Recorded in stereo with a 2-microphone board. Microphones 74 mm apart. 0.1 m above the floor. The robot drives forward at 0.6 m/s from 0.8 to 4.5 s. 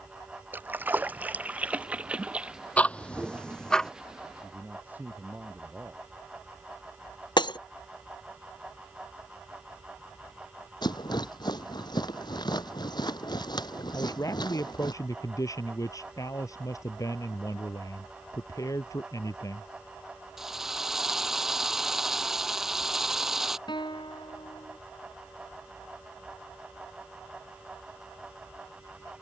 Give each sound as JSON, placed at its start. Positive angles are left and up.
{"t": 0.5, "sound": "a splash", "side_deg": -25}
{"t": 2.8, "sound": "ticking", "side_deg": 20}
{"t": 4.4, "sound": "a man speaking", "side_deg": -20}
{"t": 7.4, "sound": "breaking glass", "side_deg": 80}
{"t": 10.8, "sound": "a rattle", "side_deg": 75}
{"t": 13.9, "sound": "a man speaking", "side_deg": 50}
{"t": 20.4, "sound": "a drill", "side_deg": -5}
{"t": 23.7, "sound": "a guitar", "side_deg": 85}